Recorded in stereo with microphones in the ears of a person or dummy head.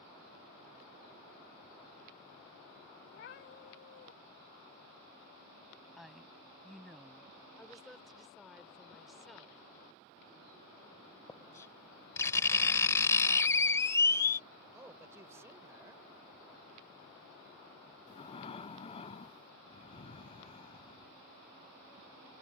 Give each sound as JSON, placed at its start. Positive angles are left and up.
{"t": 3.1, "sound": "a cat meowing", "side_deg": 40}
{"t": 6.0, "sound": "a woman speaking", "side_deg": 0}
{"t": 7.6, "sound": "a woman speaking", "side_deg": 0}
{"t": 11.3, "sound": "writing", "side_deg": 20}
{"t": 14.7, "sound": "a man speaking", "side_deg": -15}
{"t": 18.1, "sound": "breathing", "side_deg": 25}